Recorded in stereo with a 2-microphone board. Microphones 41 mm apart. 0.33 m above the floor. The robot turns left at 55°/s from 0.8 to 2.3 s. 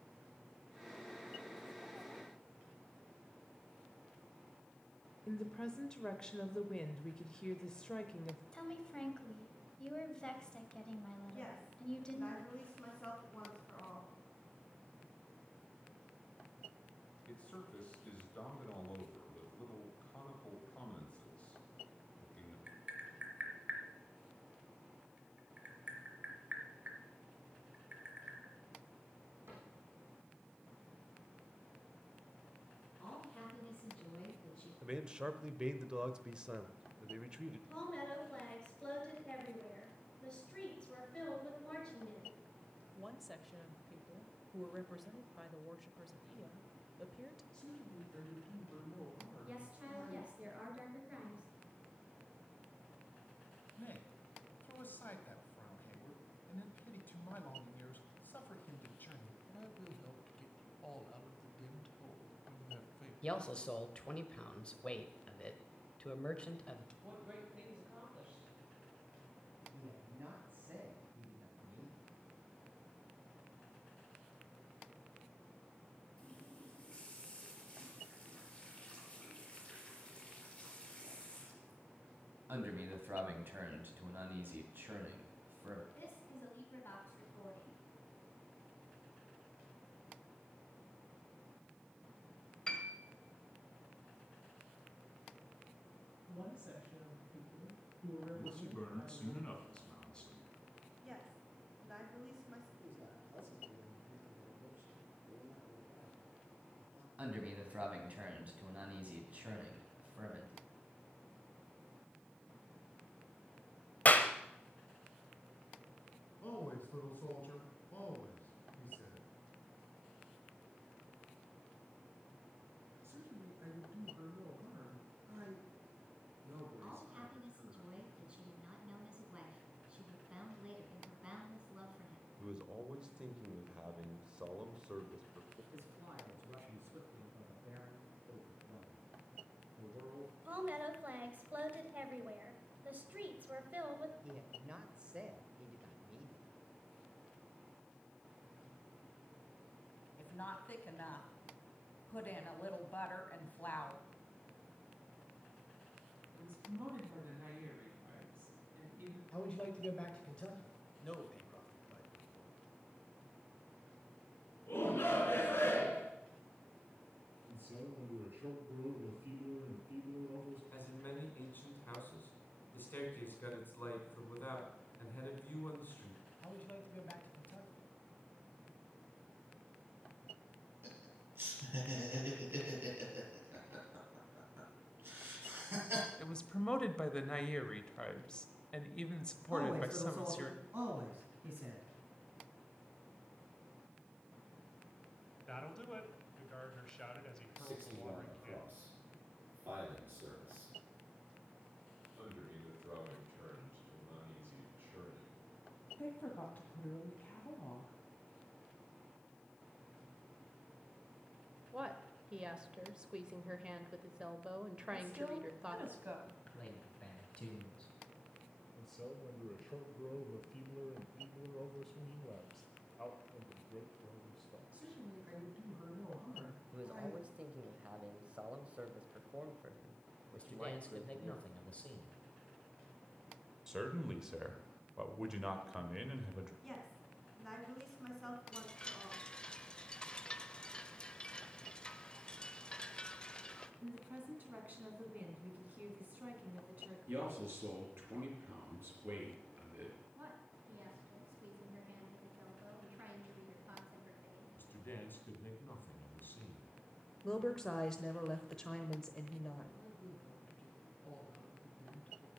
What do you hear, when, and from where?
5.3 s a woman speaking: 20° left (ahead or behind), 0.9 m
8.5 s a woman speaking: 20° left (ahead or behind), 2 m
11.3 s a woman speaking: 35° left (ahead or behind), 3.5 m
17.3 s a man speaking: 35° left (ahead or behind), 1.9 m
22.7 s tapping: 30° right (ahead or behind), 1.6 m
29.5 s a cupboard door: 65° right (ahead or behind), 6.5 m
33.0 s a woman speaking: 20° left (ahead or behind), 4 m
34.8 s a man speaking: 20° right (ahead or behind), 0.9 m
37.7 s a woman speaking: 25° left (ahead or behind), 6 m
43.0 s a woman speaking: centre (ahead or behind), 1.0 m
47.5 s a man speaking: 10° left (ahead or behind), 6 m
49.5 s a woman speaking: 30° right (ahead or behind), 5 m
53.8 s a man speaking: 50° left (ahead or behind), 1.6 m
59.5 s a woman speaking: 15° left (ahead or behind), 1.6 m
63.2 s a man speaking: 30° left (ahead or behind), 1.3 m
67.0 s a woman speaking: 20° right (ahead or behind), 2.5 m
69.7 s a man speaking: 55° right (ahead or behind), 2.5 m
76.2 s a running tap: 30° left (ahead or behind), 5 m
82.5 s a man speaking: 55° right (ahead or behind), 2.5 m
85.9 s a woman speaking: 55° left (ahead or behind), 3.5 m
92.7 s a piano: 25° left (ahead or behind), 1.9 m
96.3 s a woman speaking: 25° right (ahead or behind), 4 m
98.3 s a man speaking: 25° left (ahead or behind), 3.5 m
101.0 s a woman speaking: 15° right (ahead or behind), 1.9 m
102.8 s a man speaking: 45° right (ahead or behind), 6 m
107.2 s a man speaking: 35° right (ahead or behind), 3 m
114.0 s a clap: 45° left (ahead or behind), 1.1 m
116.4 s a man speaking: 45° left (ahead or behind), 3 m
123.0 s a man speaking: 75° right (ahead or behind), 5 m
126.8 s a woman speaking: 30° right (ahead or behind), 4 m
132.4 s a man speaking: 25° right (ahead or behind), 1.4 m
135.7 s a man speaking: 70° right (ahead or behind), 3.5 m
140.4 s a woman speaking: 45° right (ahead or behind), 1.7 m
144.2 s a man speaking: 25° right (ahead or behind), 1.2 m
150.2 s a woman speaking: 50° left (ahead or behind), 1.9 m
156.3 s a woman speaking: 55° right (ahead or behind), 7 m
159.3 s a man speaking: 30° left (ahead or behind), 1.6 m
161.0 s a man speaking: 20° left (ahead or behind), 1.6 m
164.7 s a shout: 75° left (ahead or behind), 3.5 m
167.5 s a man speaking: 60° right (ahead or behind), 7 m
170.7 s a man speaking: 55° left (ahead or behind), 3 m
176.4 s a man speaking: 45° left (ahead or behind), 2 m
180.8 s laughter: 65° right (ahead or behind), 6.5 m
186.2 s a woman speaking: 20° left (ahead or behind), 1.1 m
189.5 s a man speaking: 60° right (ahead or behind), 3.5 m
195.5 s a man speaking: 20° left (ahead or behind), 1.8 m
197.6 s a man speaking: 55° right (ahead or behind), 6.5 m
202.2 s a man speaking: 65° right (ahead or behind), 6.5 m
205.9 s a woman speaking: 50° left (ahead or behind), 1.9 m
211.7 s a woman speaking: 20° right (ahead or behind), 1.2 m
214.9 s a woman speaking: 50° right (ahead or behind), 2.5 m
216.3 s a man speaking: 30° left (ahead or behind), 2 m
218.8 s a man speaking: 10° left (ahead or behind), 1.3 m
224.7 s a man speaking: 35° right (ahead or behind), 2.5 m
226.7 s a man speaking: 30° right (ahead or behind), 1.2 m
230.4 s a man speaking: 35° left (ahead or behind), 1.7 m
233.7 s a man speaking: 15° right (ahead or behind), 1.5 m
236.6 s a woman speaking: 5° left (ahead or behind), 3.5 m
238.5 s a chime: 25° left (ahead or behind), 0.6 m
243.8 s a woman speaking: 50° right (ahead or behind), 3 m
247.1 s a man speaking: 75° right (ahead or behind), 4.5 m
250.2 s a woman speaking: 65° right (ahead or behind), 4.5 m
254.6 s a man speaking: 60° left (ahead or behind), 2 m
257.2 s a woman speaking: 15° left (ahead or behind), 1.0 m
259.7 s a woman speaking: 30° left (ahead or behind), 4 m